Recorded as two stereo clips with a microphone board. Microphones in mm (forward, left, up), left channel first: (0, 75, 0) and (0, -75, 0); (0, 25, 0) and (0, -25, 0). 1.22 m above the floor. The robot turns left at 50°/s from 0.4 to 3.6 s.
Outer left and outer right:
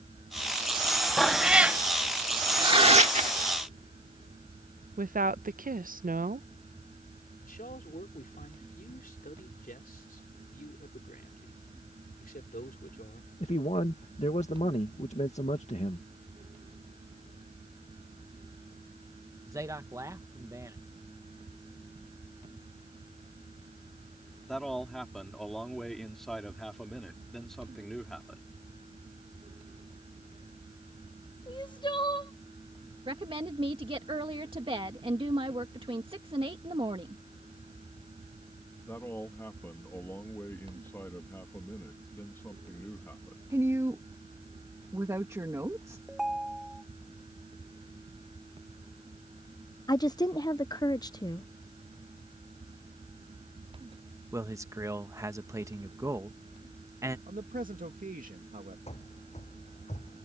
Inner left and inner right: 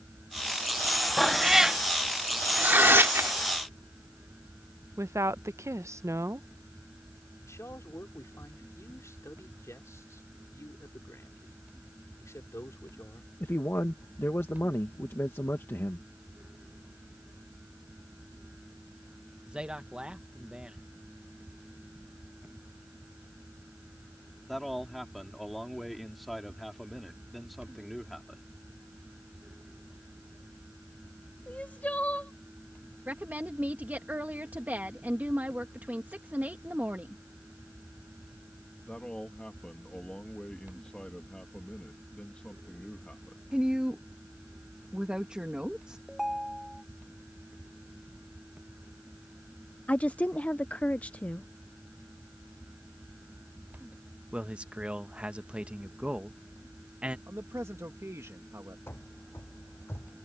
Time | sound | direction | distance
1.2 | a cat meowing | centre (ahead or behind) | ?
2.6 | tearing paper | 35° right | ?
5.0 | a woman speaking | 75° right (ahead or behind) | ?
7.4 | a man speaking | 85° left | ?
13.4 | a man speaking | 55° left (ahead or behind) | ?
19.5 | a man speaking | 20° right (ahead or behind) | ?
24.5 | a man speaking | 5° left (ahead or behind) | ?
31.5 | crying | 35° left (ahead or behind) | ?
33.1 | a woman speaking | 40° right (ahead or behind) | ?
38.9 | a man speaking | 15° left (ahead or behind) | ?
43.5 | a woman speaking | 20° right (ahead or behind) | ?
46.1 | a ringtone | 5° right (ahead or behind) | ?
49.9 | a woman speaking | 30° left (ahead or behind) | ?
54.3 | a man speaking | 20° right (ahead or behind) | ?
57.3 | a man speaking | 75° right (ahead or behind) | ?
58.9 | running footsteps | 50° left (ahead or behind) | ?